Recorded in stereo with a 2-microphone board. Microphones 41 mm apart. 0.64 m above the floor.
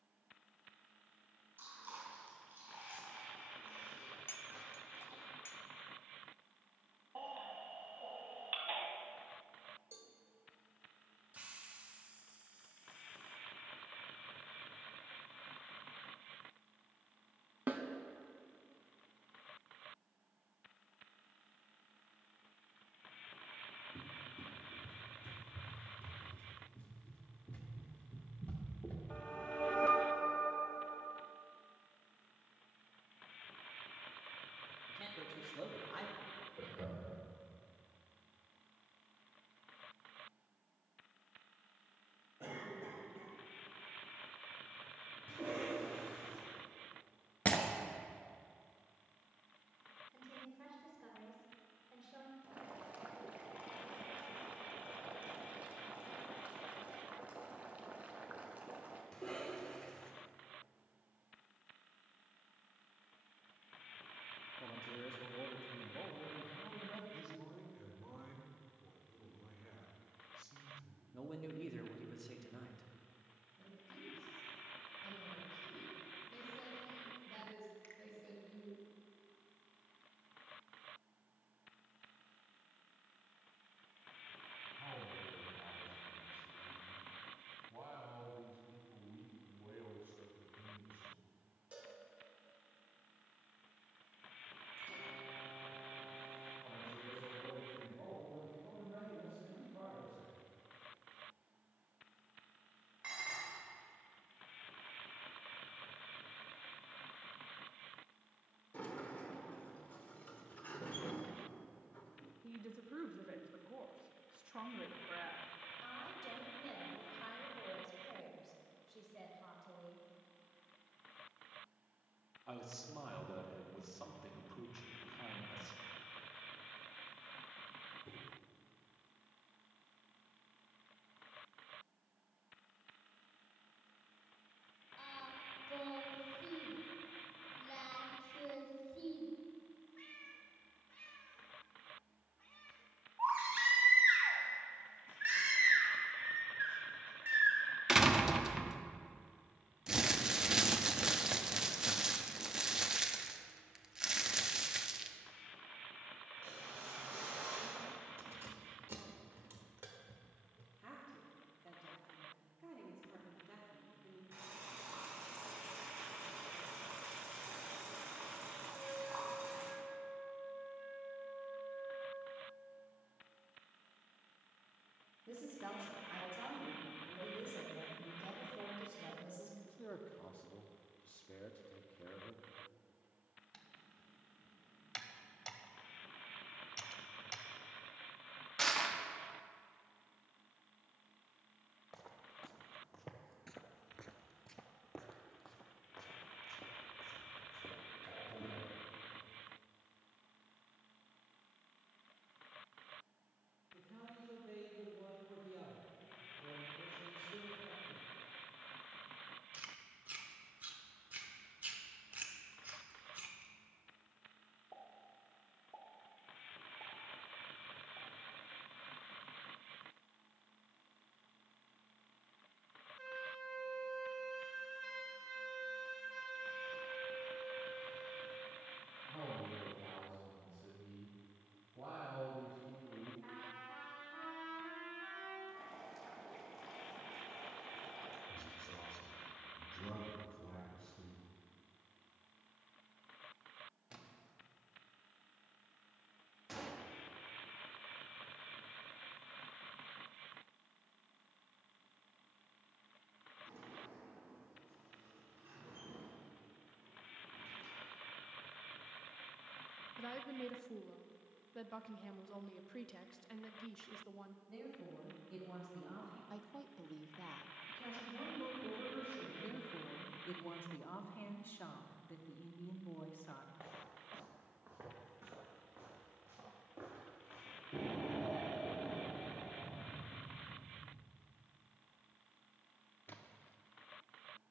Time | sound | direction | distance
1.6 | chewing | 60° right (ahead or behind) | 4 m
4.3 | cutlery clinking | 65° left (ahead or behind) | 0.5 m
7.2 | a baby crying | 45° right (ahead or behind) | 1.4 m
9.9 | a cowbell | 75° right (ahead or behind) | 1.2 m
11.3 | a hiss | 40° right (ahead or behind) | 0.7 m
17.7 | a snare drum | 50° right (ahead or behind) | 0.8 m
23.9 | a cupboard door | 35° left (ahead or behind) | 1.4 m
29.1 | a whoosh | 30° left (ahead or behind) | 0.6 m
34.9 | a man speaking | 10° right (ahead or behind) | 1.0 m
36.6 | laughter | 45° right (ahead or behind) | 1.7 m
42.4 | a cough | 80° right | 3 m
45.3 | a cough | 45° right (ahead or behind) | 2.5 m
47.5 | breaking glass | 40° left (ahead or behind) | 1.1 m
50.1 | a woman speaking | 25° right (ahead or behind) | 2.0 m
52.4 | boiling | 40° right (ahead or behind) | 1.0 m
59.1 | a cough | 20° left (ahead or behind) | 1.7 m
64.6 | a man speaking | 20° left (ahead or behind) | 1.0 m
67.1 | a man speaking | 20° right (ahead or behind) | 1.9 m
71.1 | a man speaking | centre (ahead or behind) | 1.1 m
73.6 | a woman speaking | 10° right (ahead or behind) | 3.5 m
77.8 | a finger snap | 45° left (ahead or behind) | 0.8 m
84.8 | a man speaking | 55° right (ahead or behind) | 3.5 m
91.7 | a cowbell | 35° right (ahead or behind) | 1.9 m
94.8 | a microwave | 75° right (ahead or behind) | 2.5 m
96.6 | a man speaking | 70° right (ahead or behind) | 4 m
103.0 | dishes clattering | 25° right (ahead or behind) | 1.7 m
108.7 | a sliding door | 45° left (ahead or behind) | 0.9 m
112.4 | a woman speaking | 30° right (ahead or behind) | 0.8 m
115.8 | a woman speaking | 5° right (ahead or behind) | 2.5 m
122.5 | a man speaking | 10° right (ahead or behind) | 1.5 m
128.1 | a squeak | 40° left (ahead or behind) | 1.6 m
135.0 | singing | 25° left (ahead or behind) | 1.8 m
140.0 | a cat meowing | 40° left (ahead or behind) | 1.6 m
143.2 | a baby crying | 55° right (ahead or behind) | 1.8 m
147.9 | a door slam | 15° right (ahead or behind) | 0.7 m
149.9 | crumpling | 20° right (ahead or behind) | 0.6 m
156.4 | a whoosh | 85° right | 5 m
158.2 | keys jangling | 70° right (ahead or behind) | 1.2 m
160.8 | a woman speaking | 40° right (ahead or behind) | 1.5 m
164.3 | boiling | 75° right (ahead or behind) | 2.5 m
168.7 | a flute | 5° right (ahead or behind) | 3.5 m
175.3 | a woman speaking | 55° right (ahead or behind) | 1.9 m
179.7 | a man speaking | 35° left (ahead or behind) | 0.7 m
183.5 | typing on a keyboard | 15° left (ahead or behind) | 0.8 m
188.6 | crushing | 10° left (ahead or behind) | 0.8 m
191.9 | footsteps | 5° left (ahead or behind) | 1.6 m
198.0 | a man speaking | 35° right (ahead or behind) | 4.5 m
203.7 | a man speaking | 65° right (ahead or behind) | 1.6 m
209.5 | chewing | 45° right (ahead or behind) | 1.0 m
214.7 | a pop | 35° right (ahead or behind) | 2.0 m
223.0 | a flute | centre (ahead or behind) | 1.5 m
229.1 | a man speaking | 55° right (ahead or behind) | 3 m
233.2 | a trumpet | 30° right (ahead or behind) | 3.5 m
235.5 | boiling | centre (ahead or behind) | 2.5 m
238.3 | a man speaking | 25° left (ahead or behind) | 3 m
243.9 | a splash | 25° right (ahead or behind) | 1.0 m
246.5 | a gunshot | 5° right (ahead or behind) | 1.0 m
253.4 | a sliding door | 70° right (ahead or behind) | 2.5 m
260.0 | a woman speaking | 10° left (ahead or behind) | 0.5 m
264.5 | a woman speaking | 15° right (ahead or behind) | 3 m
266.3 | a woman speaking | 10° right (ahead or behind) | 0.5 m
267.7 | a woman speaking | 55° right (ahead or behind) | 3 m
269.4 | a woman speaking | 50° left (ahead or behind) | 0.8 m
273.6 | footsteps | 75° right (ahead or behind) | 2.5 m
277.7 | an explosion | 5° right (ahead or behind) | 1.3 m
283.1 | a splash | 60° left (ahead or behind) | 0.6 m